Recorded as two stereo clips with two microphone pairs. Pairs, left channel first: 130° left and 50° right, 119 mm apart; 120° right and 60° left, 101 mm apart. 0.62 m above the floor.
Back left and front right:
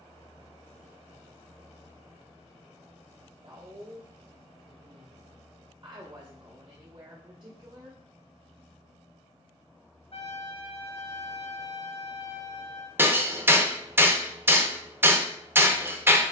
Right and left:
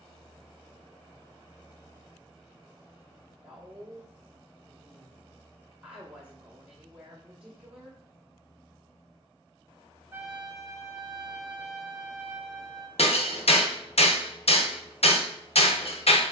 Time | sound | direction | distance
3.4 | a woman speaking | 15° right | 0.9 m
10.1 | a trumpet | 125° left | 0.6 m
13.0 | hammering | 115° right | 0.5 m